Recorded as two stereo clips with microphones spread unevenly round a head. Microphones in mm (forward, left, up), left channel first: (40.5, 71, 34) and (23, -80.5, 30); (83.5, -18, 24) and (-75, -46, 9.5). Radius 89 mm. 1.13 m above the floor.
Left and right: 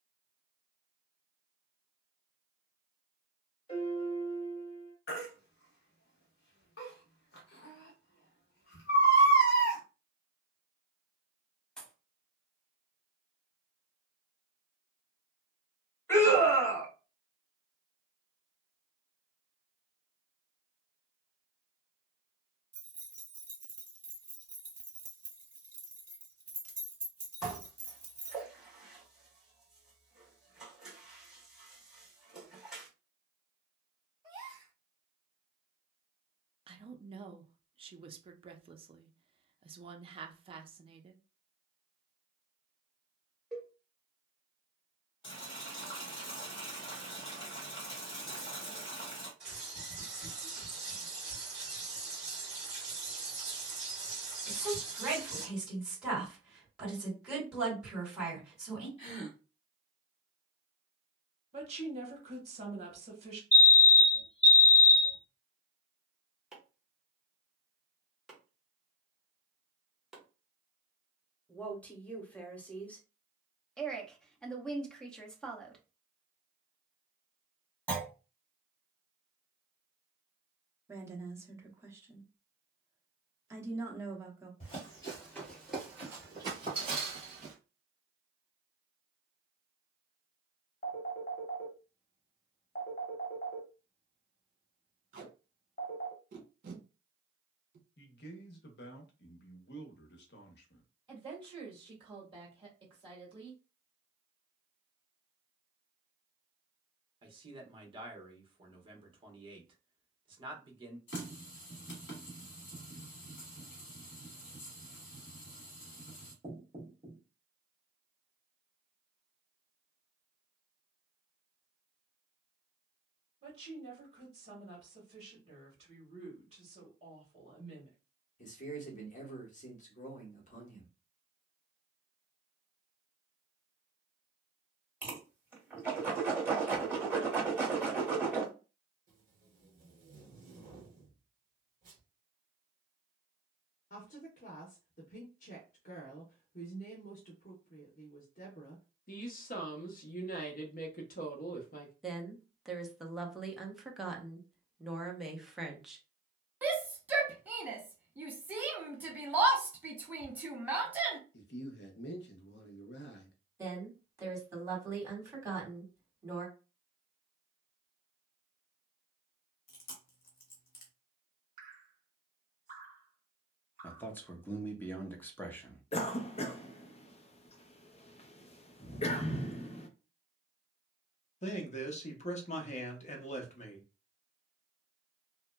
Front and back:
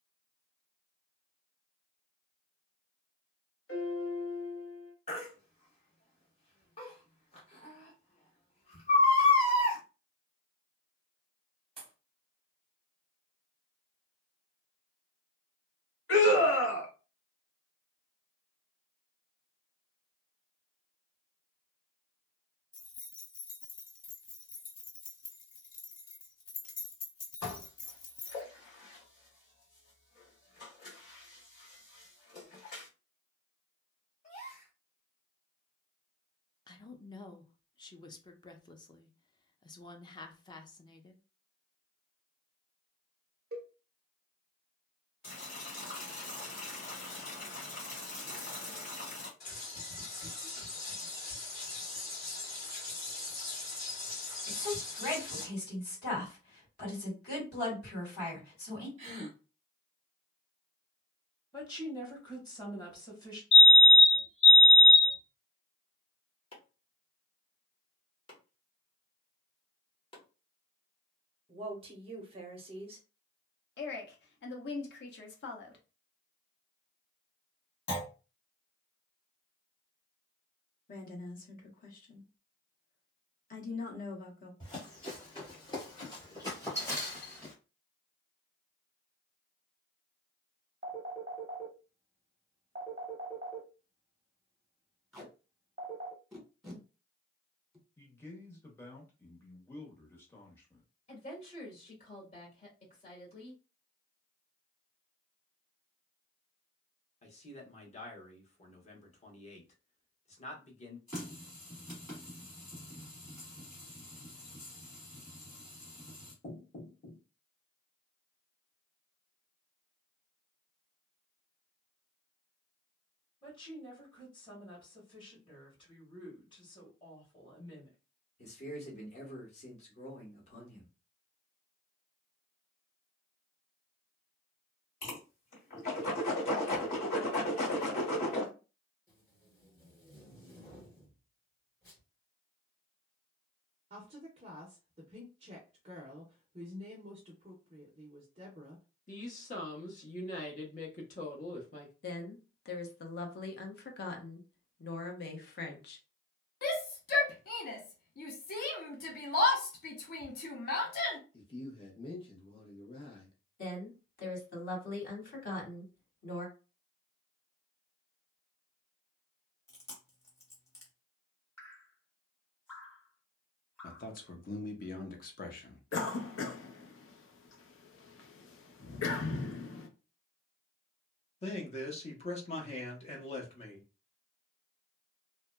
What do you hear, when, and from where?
3.7 s a piano: 25° left, 1.1 m
5.1 s a baby crying: 70° left, 0.8 m
11.8 s a pop: 170° left, 0.6 m
16.1 s a scream: 10° left, 0.9 m
22.7 s keys jangling: 20° right, 1.8 m
27.4 s dishes clattering: 10° right, 1.6 m
34.2 s a gasp: 35° right, 1.1 m
36.7 s a woman speaking: 55° right, 0.5 m
43.5 s a cowbell: 170° left, 0.6 m
45.2 s boiling: 35° left, 1.4 m
49.4 s a bird: 10° right, 1.9 m
54.5 s a woman speaking: 15° right, 1.8 m
59.0 s a gasp: 135° left, 0.8 m
61.5 s a woman speaking: 55° right, 1.4 m
63.5 s a fire alarm: 15° left, 1.0 m
66.5 s chopping: 10° right, 0.9 m
71.5 s a woman speaking: 165° left, 0.8 m
73.8 s a woman speaking: straight ahead, 0.9 m
77.9 s a clunk: 5° left, 1.4 m
80.9 s a woman speaking: 25° right, 1.0 m
84.6 s running footsteps: 55° left, 1.4 m; by 87.5 s 60° right, 2.0 m
90.8 s a phone ringing: 130° left, 0.6 m
95.1 s tape being pulled: 75° right, 1.1 m
98.0 s a man speaking: 90° left, 0.7 m
101.1 s a woman speaking: 40° right, 1.6 m
107.2 s a man speaking: 40° right, 1.1 m
111.1 s a running tap: 85° left, 1.1 m
116.4 s knocking: 35° right, 1.2 m
123.4 s a woman speaking: 50° right, 1.4 m
128.4 s a man speaking: 55° left, 1.0 m
135.0 s a whoosh: 15° right, 1.9 m
139.1 s tape being pulled: 65° right, 1.7 m
143.9 s a woman speaking: 130° left, 0.5 m
149.1 s a woman speaking: 55° left, 0.7 m
152.0 s a woman speaking: 10° right, 0.7 m
156.6 s a shout: 20° right, 0.7 m
161.3 s a man speaking: 75° left, 0.7 m
163.6 s a woman speaking: 25° right, 1.8 m
169.7 s chewing: 85° left, 0.9 m
171.6 s dripping: 65° right, 1.6 m
173.8 s a man speaking: 5° left, 0.7 m
175.9 s a cough: 30° left, 0.5 m
181.4 s a man speaking: 55° left, 0.7 m